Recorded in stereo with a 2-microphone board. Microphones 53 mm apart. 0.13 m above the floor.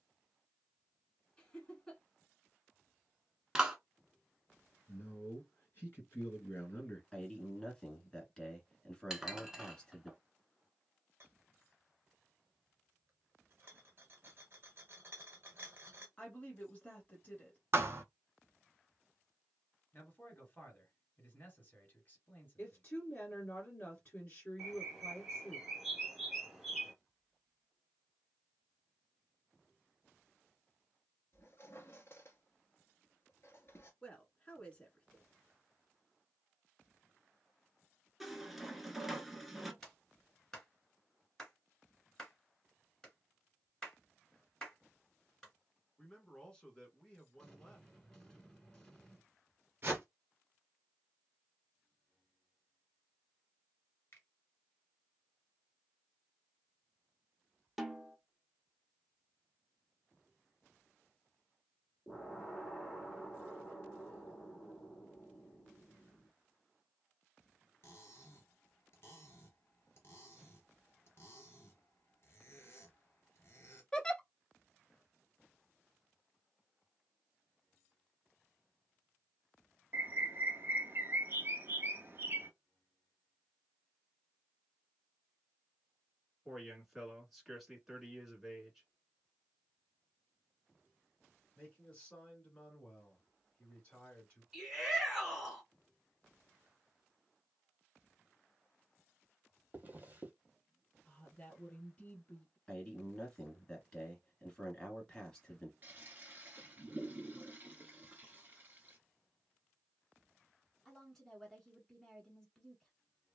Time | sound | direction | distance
1.4 | laughter | 15° left (ahead or behind) | 1.2 m
3.5 | a clap | 10° right (ahead or behind) | 0.9 m
4.9 | a man speaking | 40° left (ahead or behind) | 1.8 m
7.1 | a man speaking | 15° left (ahead or behind) | 1.5 m
9.1 | dishes clattering | 10° right (ahead or behind) | 0.8 m
11.2 | a rattle | 45° right (ahead or behind) | 1.1 m
16.2 | a woman speaking | 30° left (ahead or behind) | 1.7 m
17.7 | a thud | 50° right (ahead or behind) | 0.5 m
19.9 | a man speaking | 35° left (ahead or behind) | 1.8 m
22.6 | a woman speaking | 35° left (ahead or behind) | 1.8 m
24.6 | a bird | centre (ahead or behind) | 1.4 m
31.3 | a squeak | 50° left (ahead or behind) | 0.8 m
34.0 | a woman speaking | 20° left (ahead or behind) | 1.2 m
38.2 | a squeak | 5° right (ahead or behind) | 0.6 m
39.8 | a clap | 15° left (ahead or behind) | 1.6 m
46.0 | a man speaking | 15° left (ahead or behind) | 1.1 m
47.4 | an explosion | 10° left (ahead or behind) | 1.6 m
49.8 | a whoosh | 45° right (ahead or behind) | 1.3 m
54.1 | a finger snap | 45° left (ahead or behind) | 1.5 m
57.8 | a snare drum | 5° right (ahead or behind) | 0.6 m
62.1 | an explosion | 10° left (ahead or behind) | 1.6 m
67.8 | cutlery clinking | 50° left (ahead or behind) | 1.4 m
73.9 | a giggle | 20° left (ahead or behind) | 0.5 m
79.9 | a bird | 45° right (ahead or behind) | 0.5 m
86.5 | a man speaking | 5° right (ahead or behind) | 1.5 m
91.5 | a man speaking | 25° left (ahead or behind) | 1.6 m
94.5 | a shout | 10° right (ahead or behind) | 1.6 m
99.7 | a zipper | 30° right (ahead or behind) | 0.8 m
101.0 | a woman speaking | 25° left (ahead or behind) | 1.7 m
102.7 | a man speaking | 15° left (ahead or behind) | 1.4 m
105.8 | a toilet flushing | 35° right (ahead or behind) | 1.1 m
110.8 | a woman speaking | 5° left (ahead or behind) | 1.1 m